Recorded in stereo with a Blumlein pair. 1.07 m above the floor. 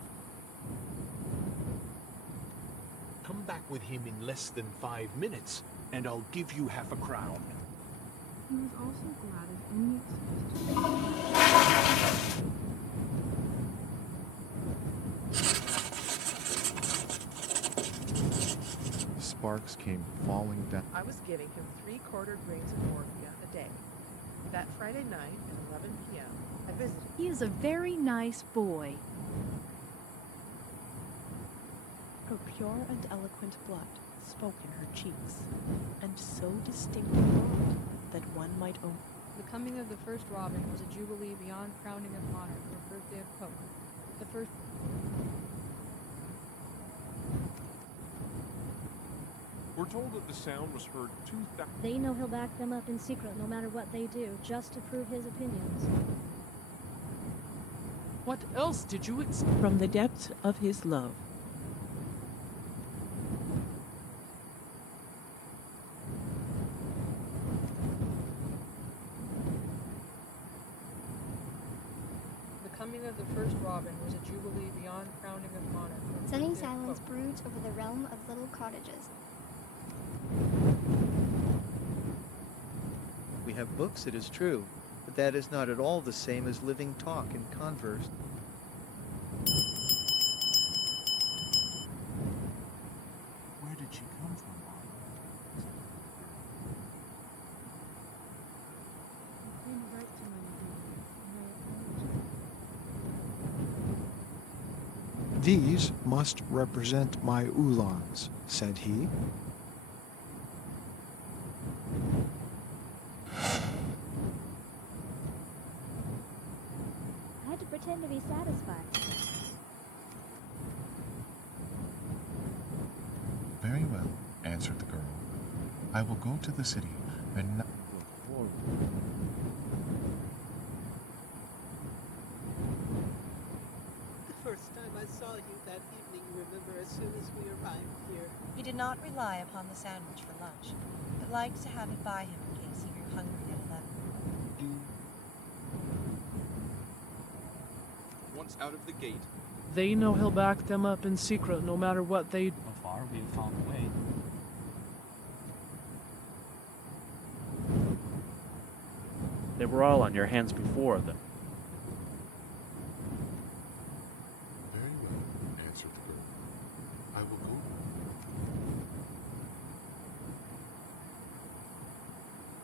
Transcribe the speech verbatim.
Come back with him in less than five minutes, and I'll give you half a crown. He was also glad of any excuse. Sparks came falling down. I was giving him three-quartered grains of morphia a day. That Friday night at eleven p m, I visited. He is a very nice boy. Her pure and eloquent blood spoke in her cheeks, and so distinctly wrought that one might own. The coming of the first robin was a jubilee beyond crowning of honor for the birthday of Coke. The first. We're told that the sound was heard two thousand. They know he'll back them up in secret no matter what they do, just to prove his opinions. What else did you expect? From the depths of his love. The coming of the first robin was a jubilee beyond crowning of honor. Sending silence broods over the realm of little cottages. We have books, it is true, but that is not at all the same as living talk and converse. Where did she come from, Mom? You came right to me, and I apologize. These must represent my Ulans, said he. Pretend to be satisfied. Very well, answered the girl. I will go to the city and not look forward. The first time I saw you that evening, you remember, as soon as we arrived here. He did not rely upon the sandwich for lunch, but liked to have it by him in case he grew hungry at eleven. Out of the gate. They know he'll back them up in secret no matter what they do. So far, we have found a way. They were all on your hands before them. Very well, answered the girl. I will go.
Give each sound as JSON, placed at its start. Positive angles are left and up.
{"t": 3.2, "sound": "a man speaking", "azimuth_deg": 0}
{"t": 8.5, "sound": "a woman speaking", "azimuth_deg": -40}
{"t": 10.6, "sound": "a toilet flushing", "azimuth_deg": 35}
{"t": 15.3, "sound": "writing", "azimuth_deg": -35}
{"t": 19.2, "sound": "a man speaking", "azimuth_deg": -20}
{"t": 20.9, "sound": "a woman speaking", "azimuth_deg": -50}
{"t": 27.2, "sound": "a woman speaking", "azimuth_deg": -15}
{"t": 32.3, "sound": "a woman speaking", "azimuth_deg": 50}
{"t": 39.4, "sound": "a woman speaking", "azimuth_deg": 10}
{"t": 49.8, "sound": "a man speaking", "azimuth_deg": 45}
{"t": 51.8, "sound": "a woman speaking", "azimuth_deg": -10}
{"t": 58.3, "sound": "a woman speaking", "azimuth_deg": -5}
{"t": 59.6, "sound": "a woman speaking", "azimuth_deg": 25}
{"t": 72.6, "sound": "a woman speaking", "azimuth_deg": 20}
{"t": 76.3, "sound": "a woman speaking", "azimuth_deg": 35}
{"t": 83.5, "sound": "a man speaking", "azimuth_deg": 35}
{"t": 89.5, "sound": "a bell", "azimuth_deg": 25}
{"t": 93.5, "sound": "a man speaking", "azimuth_deg": 20}
{"t": 99.4, "sound": "a woman speaking", "azimuth_deg": -50}
{"t": 105.4, "sound": "a man speaking", "azimuth_deg": 30}
{"t": 113.3, "sound": "a whoosh", "azimuth_deg": -5}
{"t": 117.4, "sound": "a woman speaking", "azimuth_deg": -45}
{"t": 118.9, "sound": "cutlery clinking", "azimuth_deg": -65}
{"t": 123.6, "sound": "a man speaking", "azimuth_deg": -5}
{"t": 127.7, "sound": "a man speaking", "azimuth_deg": -65}
{"t": 134.3, "sound": "a man speaking", "azimuth_deg": 40}
{"t": 138.6, "sound": "a woman speaking", "azimuth_deg": 20}
{"t": 144.6, "sound": "a piano", "azimuth_deg": 40}
{"t": 148.3, "sound": "a man speaking", "azimuth_deg": -20}
{"t": 149.7, "sound": "a woman speaking", "azimuth_deg": 0}
{"t": 152.7, "sound": "a man speaking", "azimuth_deg": 30}
{"t": 159.6, "sound": "a man speaking", "azimuth_deg": -25}
{"t": 164.7, "sound": "a man speaking", "azimuth_deg": 70}